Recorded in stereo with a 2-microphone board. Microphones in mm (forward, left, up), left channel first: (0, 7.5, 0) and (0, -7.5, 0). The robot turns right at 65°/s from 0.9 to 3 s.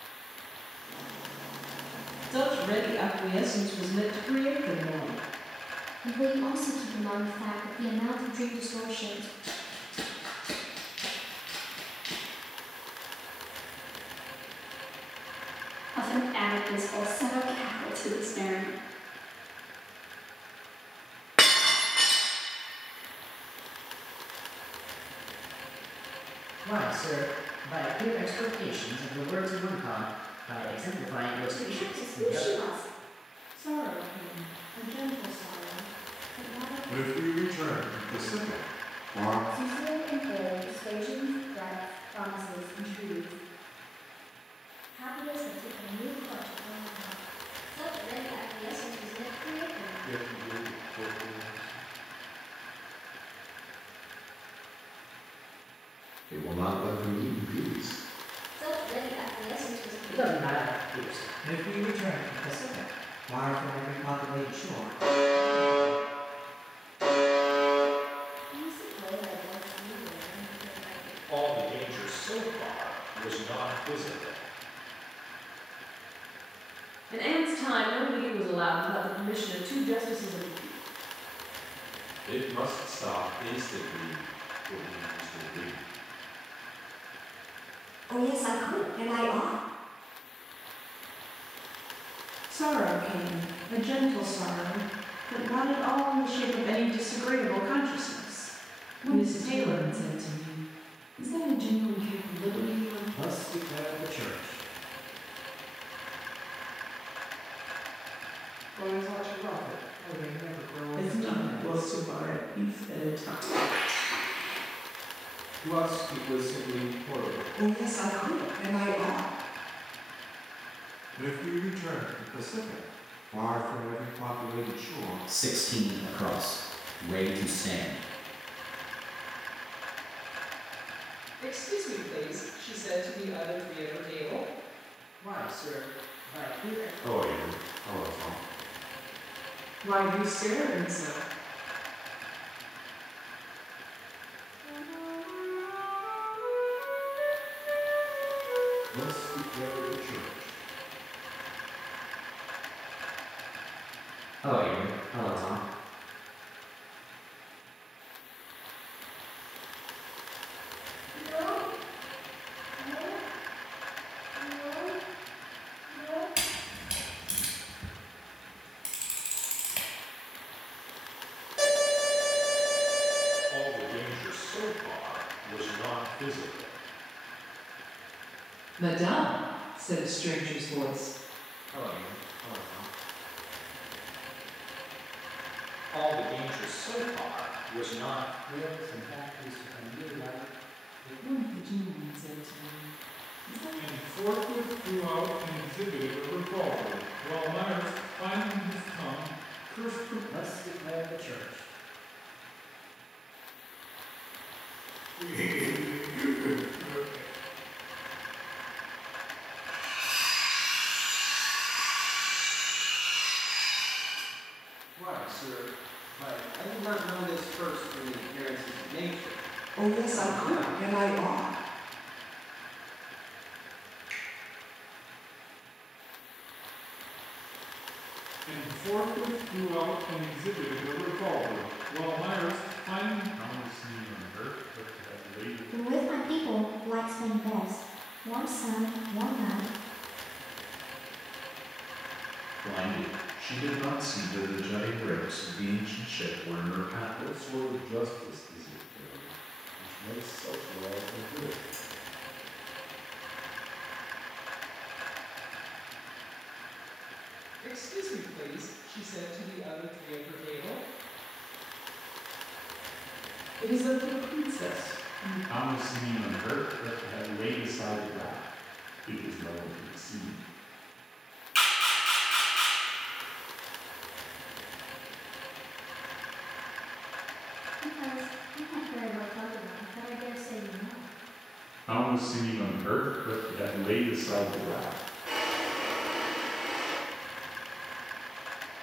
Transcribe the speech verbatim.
Such ready acquiescence was meant to create the norm. And will you also keep in mind the fact that the amount of dream distortions often added this falsetto cackle to the snare. Why, sir, by clear explications of the words in one column, by exemplifying illustrations in the other. Sorrow, a gentle sorrow. But if we return to the second, or sincerely and full persuasions, threats, promises, and truths. Happiness has taken a new clutch upon the heart. Such ready acquiescence is meant to create them. It will not let them eat in peace. Such ready acquiescence was created. It doesn't matter, Bruce. If we return to the Pacific, far from every populated shore. All the danger so far was not visible. In Anne's time, no meeting was allowed without the permission of two justices of the peace. It must stop instantly for the read. Oh yes, I could, and I ought. Sorrow came, a gentle sorrow, but not at all in the shape of any disagreeable consciousness. When Missus Taylor said to me, "Is that a genuine capability of thus declared the church?" Well, it's not too rough, or they never grow. It's not was to buy a piece at a time. To us, it was simply horrible. Oh yes, I could, and I ought. But if we return to the Pacific, far from every populated shore. Sixteen across, ready to stand. Excuse me, please, she said to the other three at her table. Why, sir? Right here. Oh, yeah. Oh, that's all. Why do you stare at me so? Thus declared the church. Hello, Amy. Hello, Tom. Madame, said a stranger's voice. Hello, hello, Tom. All the danger so far was not reals and factories to come near life. But one of the gentlemen said to me, and forthwith threw out and exhibited a revolver, while Myers, finding his tongue, cursed the thus declared the church. Oh yes, I could, and I ought. And forthwith threw out and exhibited a revolver, while Myers, finding Thomas near her, looked at the lady. And with my people, blacks been best. One sun, one night. Blinded, she did not see that the jutting bricks of the ancient ship were in her path. What sort of justice is it there, which makes such laws no good? Excuse me, please, she said to the other three at her table. It is of the princess. Thomas seeming unhurt, but had laid aside the wrath. It was no one could see. Because I'm not very well thought about, but I dare say you know. Thomas seeming unhurt, but had laid aside the wrath.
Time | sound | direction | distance
2.3 | a woman speaking | 10° right (ahead or behind) | 1.1 m
6.0 | a woman speaking | 25° left (ahead or behind) | 1.2 m
9.4 | crumpling | 60° left (ahead or behind) | 1.2 m
15.9 | a woman speaking | 35° left (ahead or behind) | 1.2 m
21.4 | breaking glass | 35° left (ahead or behind) | 1.4 m
26.6 | a man speaking | 15° right (ahead or behind) | 1.1 m
31.5 | a woman speaking | 20° right (ahead or behind) | 1.9 m
33.5 | a woman speaking | 35° left (ahead or behind) | 1.2 m
36.9 | a man speaking | 5° right (ahead or behind) | 1.4 m
39.5 | a woman speaking | 35° left (ahead or behind) | 1.6 m
45.0 | a woman speaking | centre (ahead or behind) | 1.0 m
47.7 | a woman speaking | centre (ahead or behind) | 1.4 m
50.0 | a man speaking | 25° right (ahead or behind) | 1.1 m
56.3 | a man speaking | centre (ahead or behind) | 1.3 m
58.6 | a woman speaking | 25° left (ahead or behind) | 1.9 m
60.1 | a man speaking | 25° left (ahead or behind) | 2.0 m
61.4 | a man speaking | 20° right (ahead or behind) | 1.6 m
65.0 | a buzzer | 20° left (ahead or behind) | 1.6 m
68.5 | a woman speaking | 15° right (ahead or behind) | 1.5 m
71.3 | a man speaking | 40° right (ahead or behind) | 1.7 m
77.1 | a woman speaking | 15° right (ahead or behind) | 1.0 m
82.3 | a man speaking | 30° left (ahead or behind) | 1.5 m
88.1 | a woman speaking | 25° right (ahead or behind) | 1.2 m
92.5 | a woman speaking | 15° right (ahead or behind) | 1.6 m
99.0 | a woman speaking | 20° right (ahead or behind) | 1.3 m
103.1 | a man speaking | 10° left (ahead or behind) | 1.2 m
108.8 | a woman speaking | centre (ahead or behind) | 1.4 m
111.0 | a woman speaking | 10° right (ahead or behind) | 1.2 m
113.4 | a squeak | 25° left (ahead or behind) | 2.0 m
115.6 | a man speaking | 20° right (ahead or behind) | 1.6 m
117.6 | a woman speaking | 15° right (ahead or behind) | 1.8 m
121.2 | a man speaking | 10° left (ahead or behind) | 1.0 m
125.3 | a man speaking | 5° left (ahead or behind) | 1.1 m
131.4 | a woman speaking | 30° right (ahead or behind) | 1.6 m
135.2 | a man speaking | 15° left (ahead or behind) | 1.1 m
137.0 | a man speaking | 5° right (ahead or behind) | 1.5 m
139.8 | a woman speaking | 25° right (ahead or behind) | 1.2 m
144.6 | a flute | 20° left (ahead or behind) | 0.8 m
148.9 | a man speaking | centre (ahead or behind) | 1.9 m
154.4 | a man speaking | 15° left (ahead or behind) | 1.3 m
161.1 | a child speaking | 40° right (ahead or behind) | 1.2 m
166.4 | a camera shutter | 70° right (ahead or behind) | 0.9 m
171.6 | an alarm | 40° right (ahead or behind) | 1.1 m
173.5 | a man speaking | 30° right (ahead or behind) | 1.1 m
178.8 | a woman speaking | 10° right (ahead or behind) | 1.6 m
181.7 | a man speaking | 10° right (ahead or behind) | 1.6 m
185.9 | a man speaking | 25° right (ahead or behind) | 1.2 m
188.5 | a man speaking | 20° left (ahead or behind) | 1.0 m
191.2 | a woman speaking | 40° right (ahead or behind) | 1.7 m
193.8 | a man speaking | 35° right (ahead or behind) | 2.0 m
200.3 | a man speaking | 20° left (ahead or behind) | 1.3 m
205.2 | laughter | 10° right (ahead or behind) | 1.3 m
209.7 | cutlery clinking | 50° right (ahead or behind) | 0.8 m
215.0 | a man speaking | 35° right (ahead or behind) | 1.8 m
216.5 | a man speaking | 25° right (ahead or behind) | 1.1 m
219.8 | a woman speaking | 55° left (ahead or behind) | 1.8 m
224.1 | a finger snap | 15° right (ahead or behind) | 0.8 m
228.5 | a man speaking | 15° right (ahead or behind) | 1.5 m
233.4 | a man speaking | 25° right (ahead or behind) | 1.3 m
235.7 | a woman speaking | 5° right (ahead or behind) | 1.0 m
242.6 | a man speaking | 20° left (ahead or behind) | 1.6 m
247.1 | a man speaking | 5° left (ahead or behind) | 1.1 m
251.7 | cutlery clinking | 25° right (ahead or behind) | 1.8 m
257.6 | a woman speaking | centre (ahead or behind) | 1.0 m
263.6 | a woman speaking | 25° left (ahead or behind) | 1.5 m
265.5 | a man speaking | 5° left (ahead or behind) | 1.7 m
271.6 | a camera shutter | 5° left (ahead or behind) | 1.5 m
277.8 | a woman speaking | 25° left (ahead or behind) | 1.1 m
281.9 | a man speaking | 30° left (ahead or behind) | 1.3 m
285.3 | a drawer | 40° right (ahead or behind) | 0.9 m